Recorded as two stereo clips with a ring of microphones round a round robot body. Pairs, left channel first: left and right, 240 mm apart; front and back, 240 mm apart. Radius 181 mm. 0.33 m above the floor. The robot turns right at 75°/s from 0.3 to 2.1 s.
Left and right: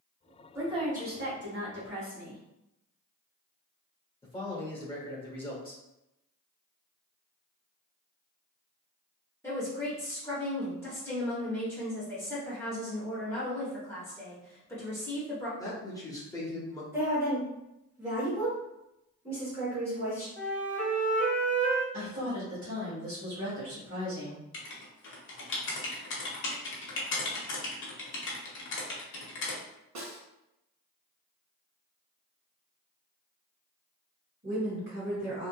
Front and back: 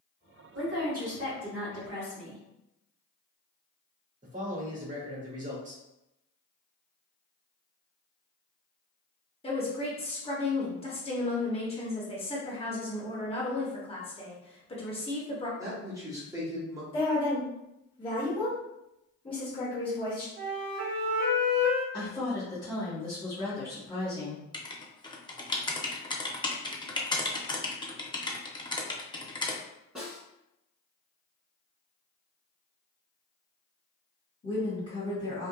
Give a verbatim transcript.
Blinthorn's respect did not depress me. The following is a record of the results. There was great scrubbing and dusting among the matrons as they set their houses in order not only for class day, but to receive the bro- That which is fated mo- They are then valuable? Missus Gregory's voice. I thought at the time this was rather surprising. Women covered their eyes.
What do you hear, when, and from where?
0.6 s a woman speaking: 165° right, 1.4 m; by 2.4 s 50° right, 1.4 m
4.2 s a man speaking: 145° left, 1.1 m
9.4 s a woman speaking: 25° left, 1.0 m
15.6 s a man speaking: 135° left, 1.1 m
16.9 s a woman speaking: 25° right, 1.1 m
20.4 s a flute: 145° right, 1.0 m
21.9 s a woman speaking: 60° right, 1.3 m
24.5 s writing: 70° left, 0.7 m
29.9 s a snare drum: 90° right, 0.8 m
34.4 s a woman speaking: 50° right, 2.0 m